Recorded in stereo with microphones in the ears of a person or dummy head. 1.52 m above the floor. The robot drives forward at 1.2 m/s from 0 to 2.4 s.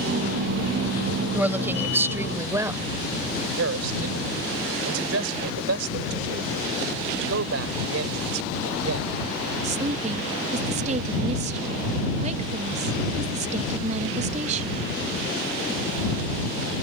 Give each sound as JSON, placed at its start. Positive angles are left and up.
{"t": 1.3, "sound": "a woman speaking", "side_deg": -15}
{"t": 3.6, "sound": "a man speaking", "side_deg": -75}
{"t": 9.6, "sound": "a woman speaking", "side_deg": -40}